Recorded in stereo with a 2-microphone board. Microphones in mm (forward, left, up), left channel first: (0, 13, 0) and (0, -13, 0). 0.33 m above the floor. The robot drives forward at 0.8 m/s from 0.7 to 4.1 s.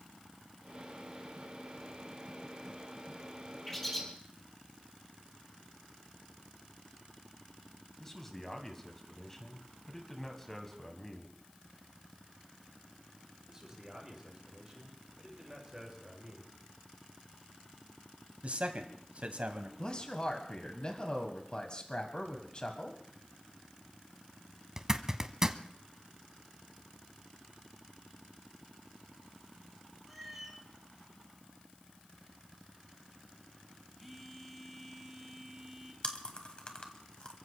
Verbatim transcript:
This was the obvious explanation, but it did not satisfy me. This was the obvious explanation, but it did not satisfy me. The second, said Saviner. Bless your heart, Peter. No, replied Scrapper with a chuckle.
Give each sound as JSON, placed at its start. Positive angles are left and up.
{"t": 3.7, "sound": "a bird", "side_deg": 5, "distance_m": 3.5}
{"t": 8.0, "sound": "a man speaking", "side_deg": 15, "distance_m": 2.0}
{"t": 13.5, "sound": "a man speaking", "side_deg": -20, "distance_m": 7.0}
{"t": 18.4, "sound": "a man speaking", "side_deg": -55, "distance_m": 1.8}
{"t": 19.8, "sound": "a man speaking", "side_deg": 35, "distance_m": 2.0}
{"t": 24.8, "sound": "a zipper", "side_deg": -25, "distance_m": 1.0}
{"t": 30.1, "sound": "a cat meowing", "side_deg": -5, "distance_m": 1.9}
{"t": 34.0, "sound": "a phone buzzing", "side_deg": 0, "distance_m": 2.5}
{"t": 36.0, "sound": "chewing", "side_deg": 40, "distance_m": 1.6}